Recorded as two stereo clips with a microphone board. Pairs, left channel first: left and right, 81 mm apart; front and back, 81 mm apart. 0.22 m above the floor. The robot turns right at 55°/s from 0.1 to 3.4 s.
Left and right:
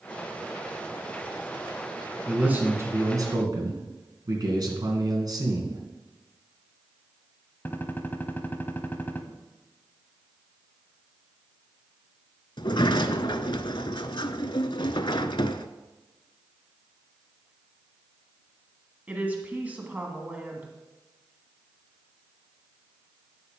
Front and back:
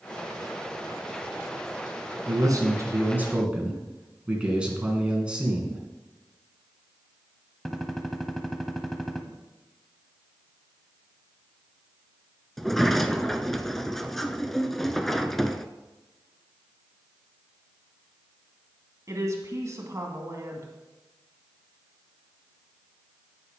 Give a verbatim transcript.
We listen to the unspoken, we gaze upon the unseen. It is peace upon the land.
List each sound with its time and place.
2.3 s a man speaking: 170° right, 2.5 m; by 5.8 s 105° right, 2.5 m
7.7 s a gunshot: 85° left, 0.8 m
12.6 s a sliding door: 85° left, 0.5 m
19.1 s a woman speaking: 155° right, 1.9 m